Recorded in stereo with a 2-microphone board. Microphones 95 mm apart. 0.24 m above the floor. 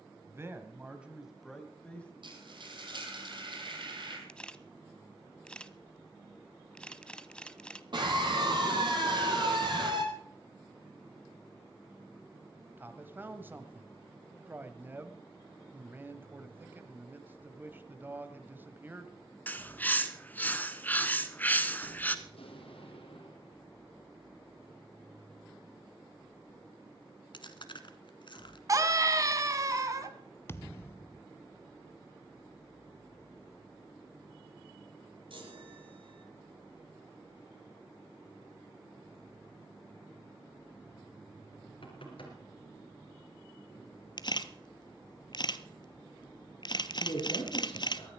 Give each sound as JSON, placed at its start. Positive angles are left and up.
{"t": 0.3, "sound": "a man speaking", "side_deg": -30, "distance_m": 1.9}
{"t": 2.2, "sound": "frying", "side_deg": -60, "distance_m": 3.0}
{"t": 4.3, "sound": "a camera shutter", "side_deg": 10, "distance_m": 0.6}
{"t": 7.9, "sound": "a scream", "side_deg": -55, "distance_m": 7.0}
{"t": 12.8, "sound": "a man speaking", "side_deg": -20, "distance_m": 1.2}
{"t": 19.5, "sound": "a bird", "side_deg": 20, "distance_m": 1.0}
{"t": 22.2, "sound": "an explosion", "side_deg": 80, "distance_m": 3.5}
{"t": 27.3, "sound": "chewing", "side_deg": 60, "distance_m": 1.2}
{"t": 28.7, "sound": "a scream", "side_deg": -35, "distance_m": 2.0}
{"t": 30.5, "sound": "a thud", "side_deg": 25, "distance_m": 0.6}
{"t": 35.3, "sound": "a chime", "side_deg": -65, "distance_m": 4.5}
{"t": 41.8, "sound": "knocking", "side_deg": 65, "distance_m": 4.0}
{"t": 44.2, "sound": "a camera shutter", "side_deg": 50, "distance_m": 0.8}
{"t": 47.0, "sound": "a man speaking", "side_deg": 65, "distance_m": 5.0}